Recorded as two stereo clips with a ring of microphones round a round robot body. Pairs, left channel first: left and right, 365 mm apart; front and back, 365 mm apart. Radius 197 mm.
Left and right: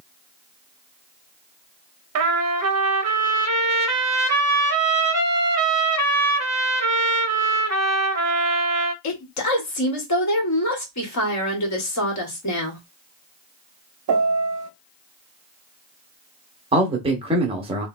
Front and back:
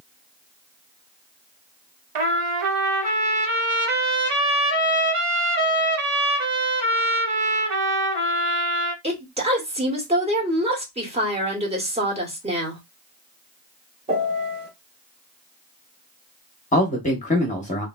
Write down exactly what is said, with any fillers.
It does seem as though there must be fire under this sawdust now. All the big criminals are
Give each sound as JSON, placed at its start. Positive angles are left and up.
{"t": 2.1, "sound": "a trumpet", "azimuth_deg": -140, "distance_m": 0.6}
{"t": 9.0, "sound": "a woman speaking", "azimuth_deg": 110, "distance_m": 1.5}
{"t": 14.1, "sound": "a piano", "azimuth_deg": -110, "distance_m": 0.7}
{"t": 16.7, "sound": "a man speaking", "azimuth_deg": -35, "distance_m": 0.8}